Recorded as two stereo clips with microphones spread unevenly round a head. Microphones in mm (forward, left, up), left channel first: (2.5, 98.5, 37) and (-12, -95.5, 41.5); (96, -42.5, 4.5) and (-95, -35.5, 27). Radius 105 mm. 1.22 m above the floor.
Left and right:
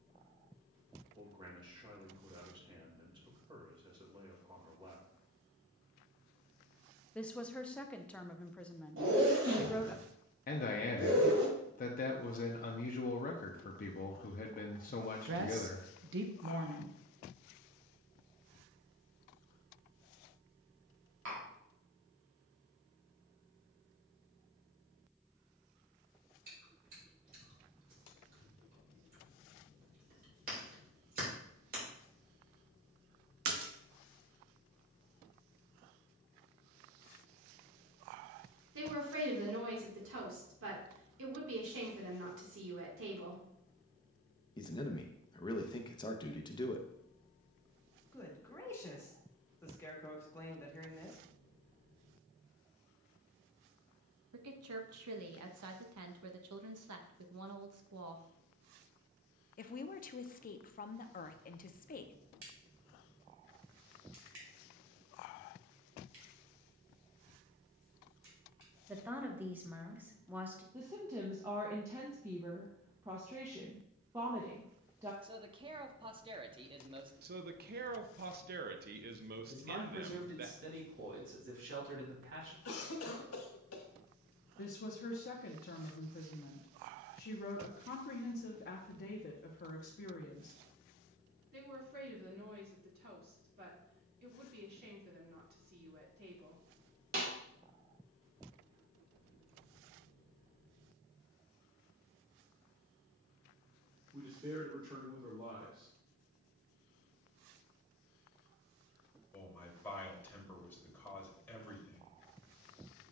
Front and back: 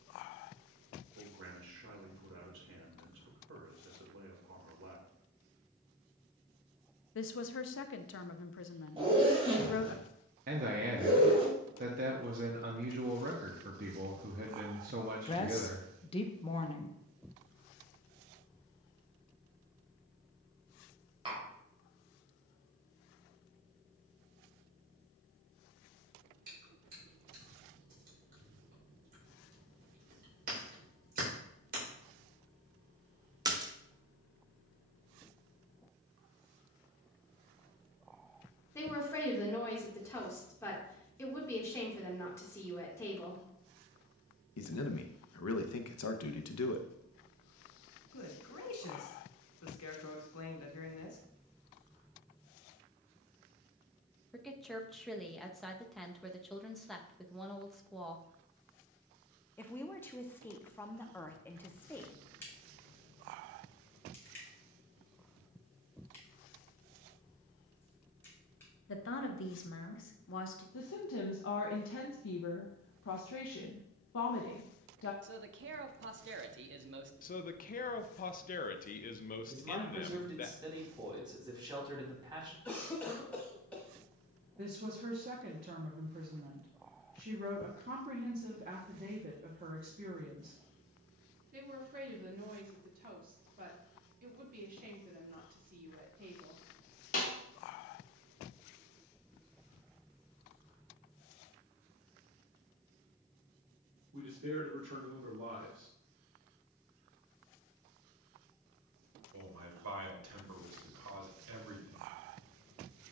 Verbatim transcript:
Old Branch shyly put out his hand and took hers as it lay upon her lap. This was her second term of imprisonment. She wrote, and I added that that was an unusual record for people who had been so much Dress, together. Deep mourning. They were afraid of the noise of the toast, but it would be a shame for them not to see you at table. He's an enemy. I really think it's our duty to do it. Good gracious, the Scarecrow exclaimed at hearing this. Cricket chirped shrilly outside the tent where the children slept with one old squaw. If we were to escape from the earth into space, the thought of these marks was to... The symptoms are intense fever, prostration, vomiting. So the care of posterity is most... So the care of posterity is most His mind preserved its steady poise as if sheltered in the passion. This was her second term of imprisonment. She wrote a comprehensive affidavit of her experience. They were afraid of the noise of the toast, but it would be a shame for them not to see you at table. We despair to return with our lives. Oh, my vile temper was the cause of everything.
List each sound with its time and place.
1.1 s a man speaking: 160° right, 2.0 m
7.2 s a woman speaking: straight ahead, 0.6 m
9.0 s a zipper: 120° right, 2.5 m
10.5 s a man speaking: 130° left, 0.7 m
15.2 s a woman speaking: 65° right, 0.9 m
21.2 s tapping: 120° right, 3 m
26.5 s chewing: 140° right, 3.5 m
33.5 s a splash: 110° right, 0.9 m
38.8 s a woman speaking: 75° right, 1.7 m
44.6 s a man speaking: 15° left, 0.7 m
48.1 s a man speaking: 10° left, 1.2 m
54.3 s a woman speaking: 90° right, 0.9 m
59.6 s a woman speaking: 70° left, 0.6 m
62.4 s a crack: 80° right, 2.5 m
68.9 s a woman speaking: 15° right, 1.1 m
70.7 s a woman speaking: 20° right, 0.8 m
75.2 s a man speaking: 160° right, 0.8 m
77.2 s a man speaking: 50° right, 0.5 m
79.5 s a man speaking: 110° right, 2.5 m
82.7 s a cough: 80° left, 1.5 m
84.6 s a woman speaking: 120° left, 0.9 m
91.5 s a woman speaking: 135° right, 2 m
97.1 s a snare drum: 50° right, 1.7 m
104.1 s a man speaking: 160° right, 2.5 m
109.3 s a man speaking: 165° left, 1.9 m